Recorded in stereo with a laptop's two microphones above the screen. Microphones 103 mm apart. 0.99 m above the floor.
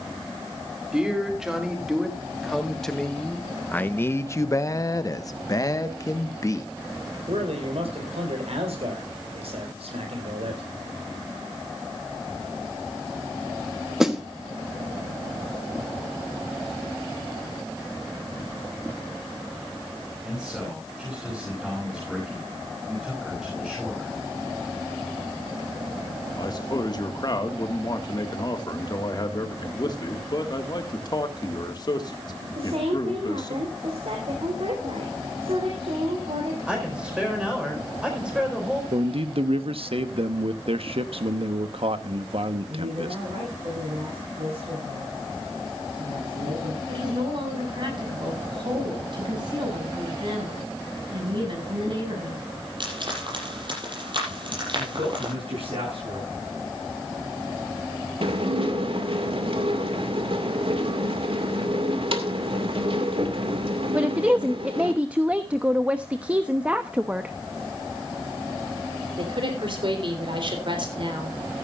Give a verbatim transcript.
Dear Johnny Do It, come to me. I need you bad as bad can be. Surely you must have plundered Asgard, he said, smacking her lip. And so, just as the dawn was breaking, we took her to the shore. I suppose your crowd wouldn't want to make an offer until I have everything listed, but I'd like to talk to your associates. The same thing happened the second and third night, so the king ordered... I can spare an hour. I can spare the whole... For indeed the rivers saved them with their ships when they were caught in violent tempest. You are right, Olaf, Mister It was no longer practicable wholly to conceal them from the family, and even from the neighborhood. I spoke to Mister Sapsworth. But if it isn't, it may be too late to go to West the Keysons afterward. They couldn't persuade me that I should rest now.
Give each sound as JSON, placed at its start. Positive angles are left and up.
{"t": 0.9, "sound": "a man speaking", "side_deg": -10, "distance_m": 2.5}
{"t": 7.3, "sound": "a man speaking", "side_deg": -75, "distance_m": 4.5}
{"t": 14.0, "sound": "a snare drum", "side_deg": -5, "distance_m": 1.0}
{"t": 20.2, "sound": "a man speaking", "side_deg": -5, "distance_m": 7.0}
{"t": 26.4, "sound": "a man speaking", "side_deg": 40, "distance_m": 1.7}
{"t": 32.5, "sound": "a woman speaking", "side_deg": -65, "distance_m": 4.0}
{"t": 36.7, "sound": "a woman speaking", "side_deg": -10, "distance_m": 4.5}
{"t": 38.9, "sound": "a man speaking", "side_deg": -65, "distance_m": 1.2}
{"t": 42.7, "sound": "a man speaking", "side_deg": -75, "distance_m": 9.5}
{"t": 46.9, "sound": "a woman speaking", "side_deg": -50, "distance_m": 6.0}
{"t": 52.8, "sound": "frying", "side_deg": -50, "distance_m": 7.0}
{"t": 54.8, "sound": "a man speaking", "side_deg": -60, "distance_m": 9.0}
{"t": 58.2, "sound": "dishes clattering", "side_deg": -60, "distance_m": 2.0}
{"t": 63.9, "sound": "a woman speaking", "side_deg": -10, "distance_m": 0.9}
{"t": 69.2, "sound": "a woman speaking", "side_deg": -55, "distance_m": 3.5}